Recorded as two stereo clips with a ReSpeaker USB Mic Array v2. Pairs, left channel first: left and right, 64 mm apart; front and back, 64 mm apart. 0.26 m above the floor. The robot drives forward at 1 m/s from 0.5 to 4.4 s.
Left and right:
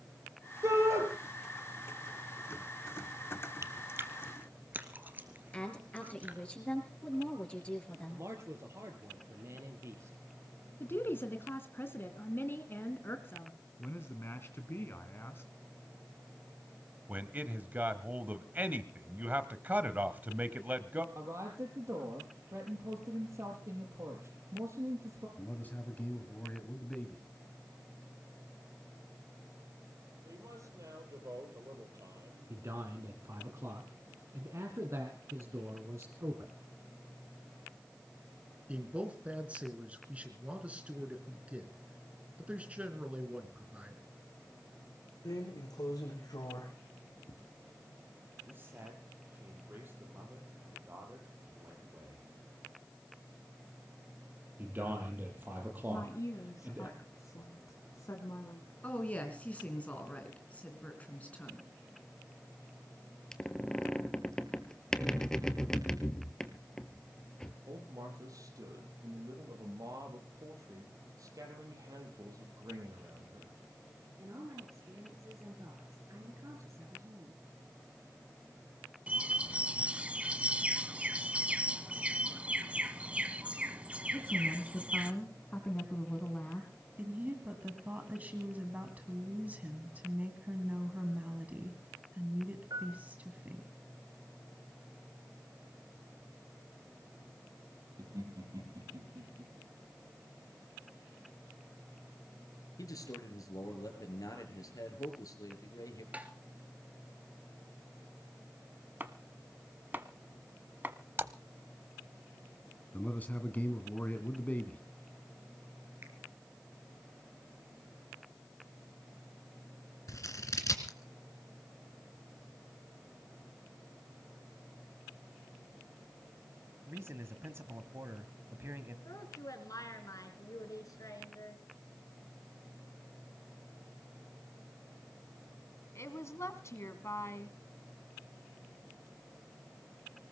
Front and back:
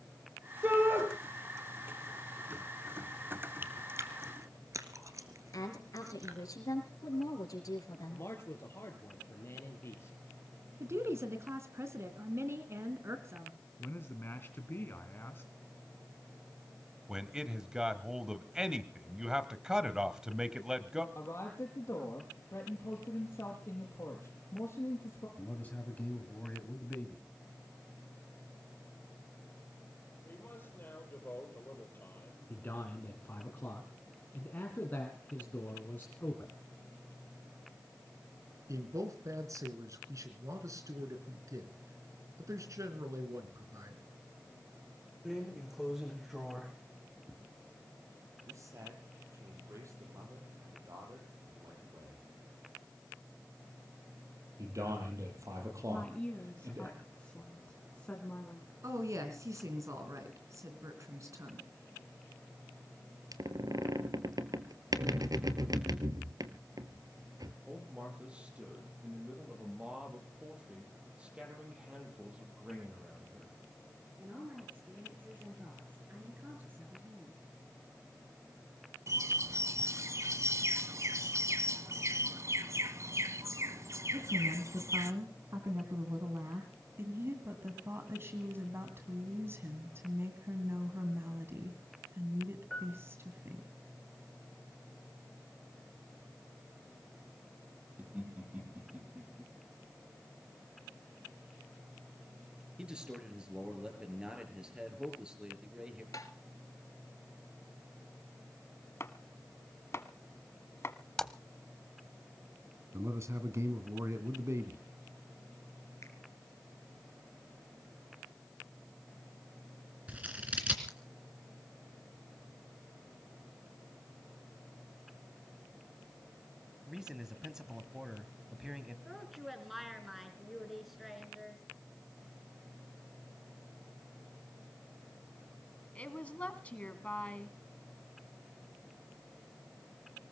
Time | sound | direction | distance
0.6 | a shout | 125° right | 5 m
3.6 | chewing | 125° right | 1.1 m
5.5 | a woman speaking | 20° left | 5 m
8.1 | a man speaking | 50° right | 4.5 m
10.8 | a woman speaking | 140° left | 2 m
13.8 | a man speaking | 45° left | 2 m
17.1 | a man speaking | 115° right | 1.2 m
21.1 | a man speaking | 55° right | 6 m
25.4 | a man speaking | 50° left | 1.9 m
30.2 | a man speaking | 60° right | 7 m
32.5 | a man speaking | 60° right | 2.5 m
38.7 | a man speaking | 155° right | 3.5 m
45.2 | a drawer | 95° left | 4.5 m
48.5 | a man speaking | 145° right | 8.5 m
54.6 | a man speaking | 150° right | 7 m
55.9 | a woman speaking | 70° left | 2 m
58.8 | a woman speaking | 155° left | 3.5 m
63.3 | a squeak | 170° left | 1.1 m
67.7 | a man speaking | 110° right | 6.5 m
74.2 | a woman speaking | 120° right | 4 m
79.1 | a bird | 155° right | 1.0 m
84.1 | a woman speaking | 155° left | 3 m
87.0 | a woman speaking | 145° right | 2.5 m
92.7 | a piano | 85° right | 2 m
98.0 | laughter | 115° right | 7.5 m
102.8 | a man speaking | 105° left | 4.5 m
106.1 | tapping | 25° right | 1.4 m
109.0 | chopping | 35° right | 1.1 m
111.2 | a splash | 75° right | 0.7 m
112.9 | a man speaking | 150° left | 1.9 m
116.0 | a finger snap | 40° right | 3 m
120.1 | scissors | 115° left | 2.5 m
126.9 | a man speaking | 105° right | 1.4 m
129.1 | a woman speaking | 90° left | 3.5 m
135.9 | a woman speaking | 65° left | 1.9 m